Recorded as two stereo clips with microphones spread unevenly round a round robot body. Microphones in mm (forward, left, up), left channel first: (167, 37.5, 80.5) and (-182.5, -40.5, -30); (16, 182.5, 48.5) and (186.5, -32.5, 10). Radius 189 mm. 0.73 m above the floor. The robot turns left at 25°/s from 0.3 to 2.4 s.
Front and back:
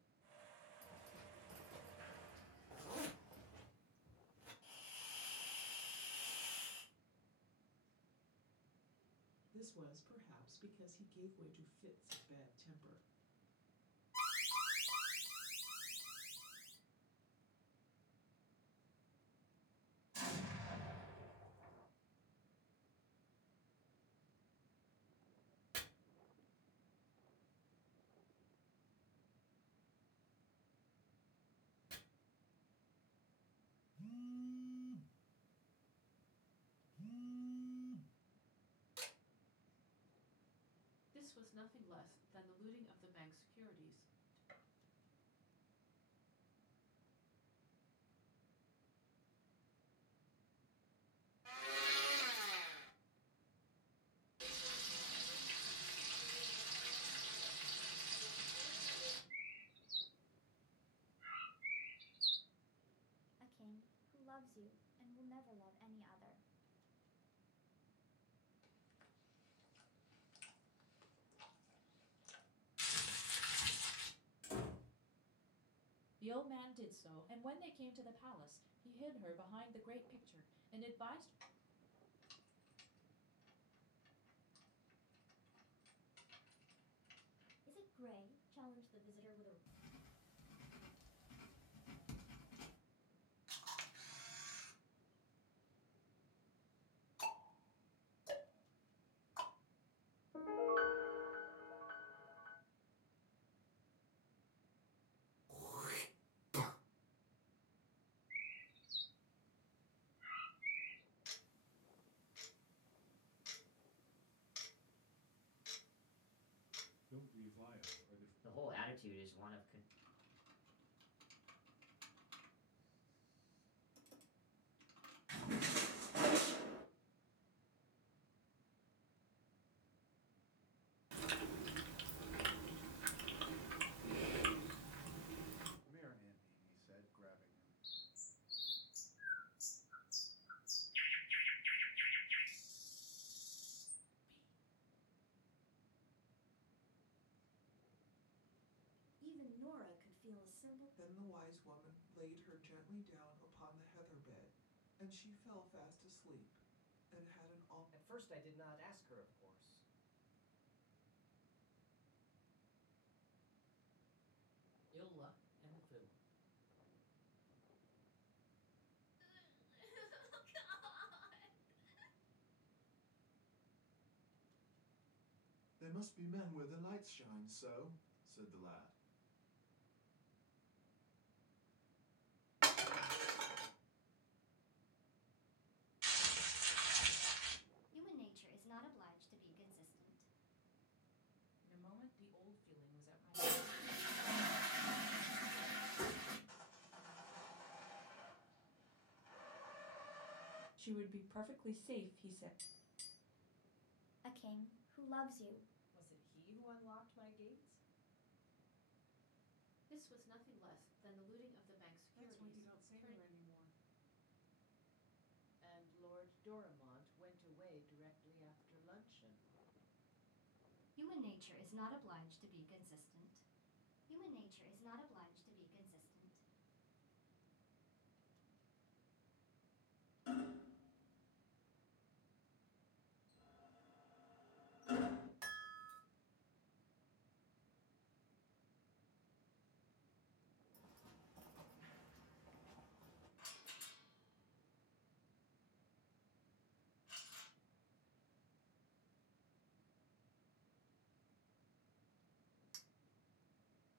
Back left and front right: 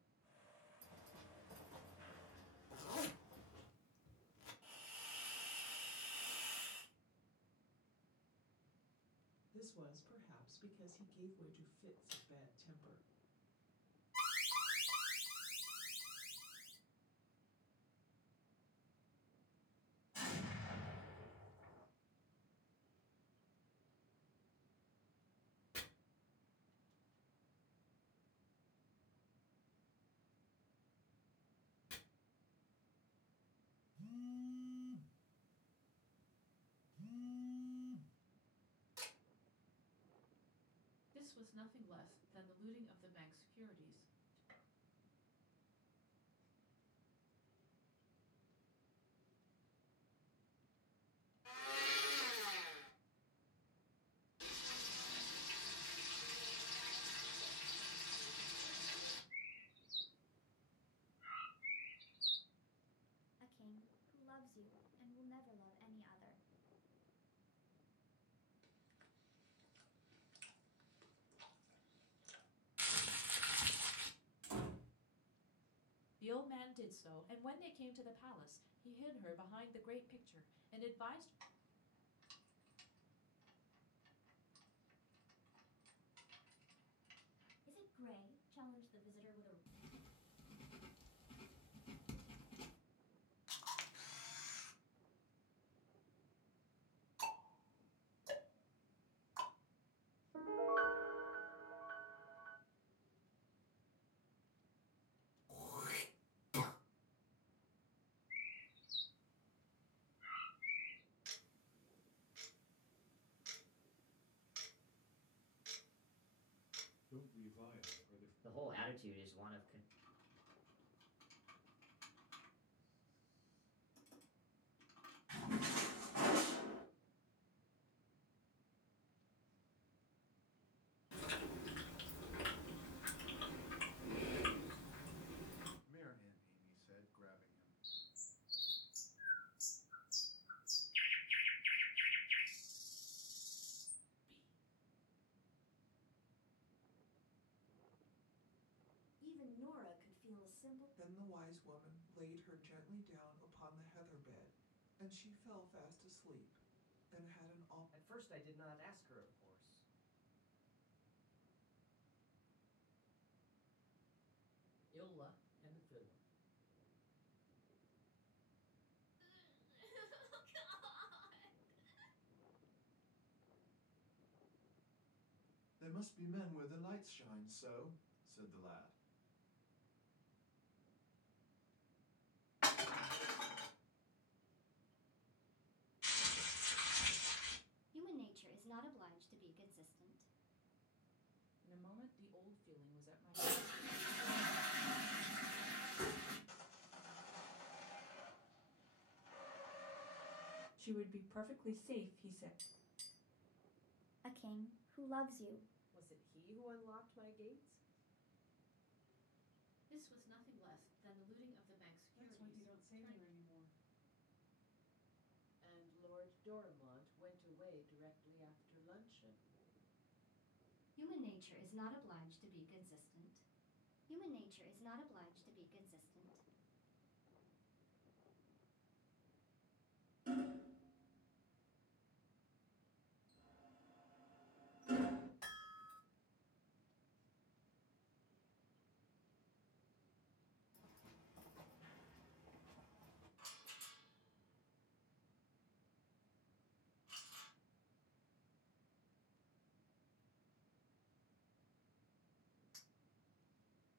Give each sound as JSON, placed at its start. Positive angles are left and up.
{"t": 0.8, "sound": "footsteps", "azimuth_deg": -70, "distance_m": 1.1}
{"t": 2.7, "sound": "a zipper", "azimuth_deg": 105, "distance_m": 0.6}
{"t": 4.6, "sound": "a hiss", "azimuth_deg": 25, "distance_m": 1.5}
{"t": 9.5, "sound": "a woman speaking", "azimuth_deg": 165, "distance_m": 1.3}
{"t": 12.1, "sound": "a man speaking", "azimuth_deg": 135, "distance_m": 0.7}
{"t": 14.1, "sound": "an alarm", "azimuth_deg": 125, "distance_m": 1.1}
{"t": 20.1, "sound": "an explosion", "azimuth_deg": -145, "distance_m": 1.4}
{"t": 25.7, "sound": "chopping", "azimuth_deg": -155, "distance_m": 0.9}
{"t": 31.9, "sound": "chopping", "azimuth_deg": 105, "distance_m": 1.1}
{"t": 34.0, "sound": "a phone buzzing", "azimuth_deg": -65, "distance_m": 1.3}
{"t": 39.0, "sound": "a camera shutter", "azimuth_deg": -120, "distance_m": 1.0}
{"t": 41.1, "sound": "a woman speaking", "azimuth_deg": -90, "distance_m": 0.8}
{"t": 44.5, "sound": "a gunshot", "azimuth_deg": -95, "distance_m": 0.8}
{"t": 51.5, "sound": "a blender", "azimuth_deg": 120, "distance_m": 1.5}
{"t": 54.4, "sound": "frying", "azimuth_deg": -175, "distance_m": 1.3}
{"t": 59.3, "sound": "a bird", "azimuth_deg": -160, "distance_m": 1.4}
{"t": 63.4, "sound": "a woman speaking", "azimuth_deg": 135, "distance_m": 0.5}
{"t": 68.6, "sound": "chewing", "azimuth_deg": 5, "distance_m": 0.7}
{"t": 72.8, "sound": "crumpling", "azimuth_deg": 35, "distance_m": 0.5}
{"t": 74.4, "sound": "a door slam", "azimuth_deg": -60, "distance_m": 0.9}
{"t": 76.2, "sound": "a woman speaking", "azimuth_deg": 135, "distance_m": 0.7}
{"t": 81.4, "sound": "keys jangling", "azimuth_deg": -55, "distance_m": 1.0}
{"t": 87.7, "sound": "a woman speaking", "azimuth_deg": 125, "distance_m": 1.5}
{"t": 89.7, "sound": "writing", "azimuth_deg": 55, "distance_m": 0.7}
{"t": 93.5, "sound": "a camera shutter", "azimuth_deg": 125, "distance_m": 0.5}
{"t": 97.2, "sound": "ticking", "azimuth_deg": -55, "distance_m": 1.0}
{"t": 100.3, "sound": "a piano", "azimuth_deg": -65, "distance_m": 1.2}
{"t": 105.5, "sound": "throat clearing", "azimuth_deg": 135, "distance_m": 1.2}
{"t": 108.3, "sound": "a bird", "azimuth_deg": 145, "distance_m": 1.4}
{"t": 111.2, "sound": "ticking", "azimuth_deg": -35, "distance_m": 0.7}
{"t": 117.1, "sound": "a man speaking", "azimuth_deg": -155, "distance_m": 0.6}
{"t": 118.4, "sound": "a man speaking", "azimuth_deg": -40, "distance_m": 0.7}
{"t": 119.9, "sound": "typing on a keyboard", "azimuth_deg": -145, "distance_m": 1.0}
{"t": 125.3, "sound": "a splash", "azimuth_deg": -105, "distance_m": 0.5}
{"t": 131.1, "sound": "chewing", "azimuth_deg": 160, "distance_m": 0.6}
{"t": 135.9, "sound": "a man speaking", "azimuth_deg": 130, "distance_m": 0.7}
{"t": 137.8, "sound": "a bird", "azimuth_deg": 70, "distance_m": 0.9}
{"t": 144.3, "sound": "whispering", "azimuth_deg": 15, "distance_m": 1.2}
{"t": 149.2, "sound": "a woman speaking", "azimuth_deg": 165, "distance_m": 0.7}
{"t": 151.0, "sound": "a woman speaking", "azimuth_deg": -55, "distance_m": 1.4}
{"t": 157.9, "sound": "a man speaking", "azimuth_deg": -125, "distance_m": 1.0}
{"t": 164.9, "sound": "a man speaking", "azimuth_deg": -150, "distance_m": 0.6}
{"t": 169.2, "sound": "crying", "azimuth_deg": -65, "distance_m": 1.5}
{"t": 175.8, "sound": "a man speaking", "azimuth_deg": 165, "distance_m": 1.3}
{"t": 182.6, "sound": "breaking glass", "azimuth_deg": -165, "distance_m": 1.0}
{"t": 186.0, "sound": "crumpling", "azimuth_deg": -170, "distance_m": 0.9}
{"t": 187.9, "sound": "a woman speaking", "azimuth_deg": 5, "distance_m": 0.8}
{"t": 191.6, "sound": "a woman speaking", "azimuth_deg": 5, "distance_m": 0.7}
{"t": 193.3, "sound": "a toilet flushing", "azimuth_deg": -115, "distance_m": 0.9}
{"t": 196.5, "sound": "sawing", "azimuth_deg": 75, "distance_m": 0.7}
{"t": 200.8, "sound": "a woman speaking", "azimuth_deg": -120, "distance_m": 0.6}
{"t": 202.6, "sound": "tapping", "azimuth_deg": -75, "distance_m": 1.2}
{"t": 204.2, "sound": "a woman speaking", "azimuth_deg": 25, "distance_m": 0.8}
{"t": 205.9, "sound": "a woman speaking", "azimuth_deg": 10, "distance_m": 0.7}
{"t": 209.9, "sound": "a woman speaking", "azimuth_deg": -105, "distance_m": 0.8}
{"t": 212.2, "sound": "a woman speaking", "azimuth_deg": -155, "distance_m": 0.8}
{"t": 215.6, "sound": "a woman speaking", "azimuth_deg": -105, "distance_m": 0.6}
{"t": 221.0, "sound": "a woman speaking", "azimuth_deg": 180, "distance_m": 0.7}
{"t": 224.1, "sound": "a woman speaking", "azimuth_deg": 25, "distance_m": 0.9}
{"t": 230.3, "sound": "hammering", "azimuth_deg": 5, "distance_m": 0.8}
{"t": 235.4, "sound": "a chime", "azimuth_deg": -165, "distance_m": 1.3}
{"t": 240.7, "sound": "footsteps", "azimuth_deg": 130, "distance_m": 1.4}
{"t": 243.4, "sound": "a rattle", "azimuth_deg": -65, "distance_m": 1.6}
{"t": 252.7, "sound": "a clink", "azimuth_deg": -140, "distance_m": 0.7}